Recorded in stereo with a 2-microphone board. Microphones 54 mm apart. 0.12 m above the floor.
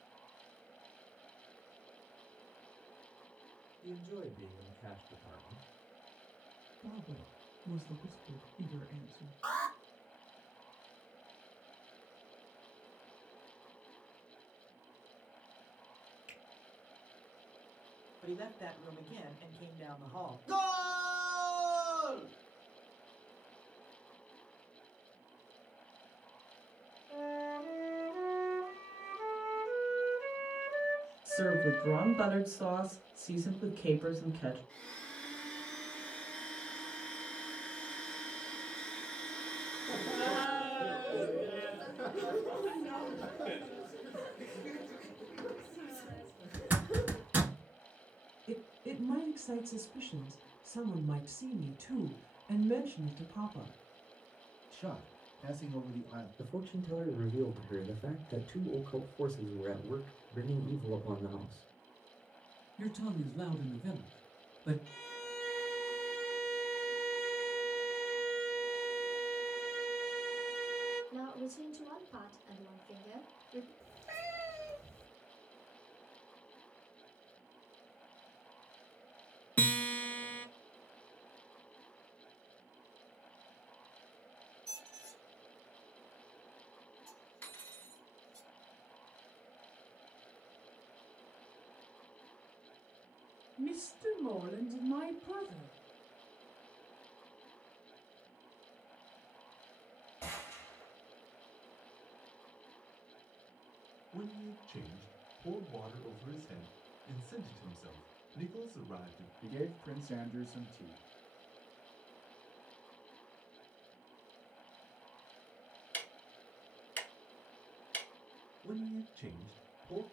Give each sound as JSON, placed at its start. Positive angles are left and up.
{"t": 3.8, "sound": "a man speaking", "side_deg": 30, "distance_m": 1.4}
{"t": 6.8, "sound": "a woman speaking", "side_deg": -25, "distance_m": 1.5}
{"t": 9.4, "sound": "an alarm", "side_deg": 20, "distance_m": 1.5}
{"t": 16.3, "sound": "a finger snap", "side_deg": -25, "distance_m": 1.2}
{"t": 18.2, "sound": "a man speaking", "side_deg": 35, "distance_m": 1.2}
{"t": 20.5, "sound": "a shout", "side_deg": -20, "distance_m": 1.7}
{"t": 27.1, "sound": "a flute", "side_deg": -10, "distance_m": 1.4}
{"t": 31.2, "sound": "a woman speaking", "side_deg": -25, "distance_m": 1.7}
{"t": 34.7, "sound": "a blender", "side_deg": 15, "distance_m": 0.8}
{"t": 39.9, "sound": "laughter", "side_deg": 15, "distance_m": 1.3}
{"t": 46.5, "sound": "a zipper", "side_deg": -30, "distance_m": 1.0}
{"t": 48.5, "sound": "a woman speaking", "side_deg": -30, "distance_m": 1.4}
{"t": 54.7, "sound": "a man speaking", "side_deg": 10, "distance_m": 1.1}
{"t": 56.4, "sound": "a man speaking", "side_deg": 20, "distance_m": 1.3}
{"t": 62.8, "sound": "a man speaking", "side_deg": 0, "distance_m": 1.5}
{"t": 64.9, "sound": "a violin", "side_deg": 15, "distance_m": 1.8}
{"t": 71.1, "sound": "a woman speaking", "side_deg": -20, "distance_m": 1.5}
{"t": 73.8, "sound": "a cat meowing", "side_deg": -55, "distance_m": 1.3}
{"t": 79.6, "sound": "a guitar", "side_deg": 35, "distance_m": 0.5}
{"t": 84.7, "sound": "a squeak", "side_deg": 20, "distance_m": 1.5}
{"t": 87.4, "sound": "cutlery clinking", "side_deg": 40, "distance_m": 1.1}
{"t": 93.6, "sound": "a woman speaking", "side_deg": -20, "distance_m": 1.5}
{"t": 100.2, "sound": "a gunshot", "side_deg": 50, "distance_m": 1.2}
{"t": 104.1, "sound": "a man speaking", "side_deg": 20, "distance_m": 1.3}
{"t": 109.4, "sound": "a man speaking", "side_deg": -10, "distance_m": 1.2}
{"t": 115.9, "sound": "ticking", "side_deg": 35, "distance_m": 0.7}
{"t": 118.6, "sound": "a man speaking", "side_deg": -35, "distance_m": 1.3}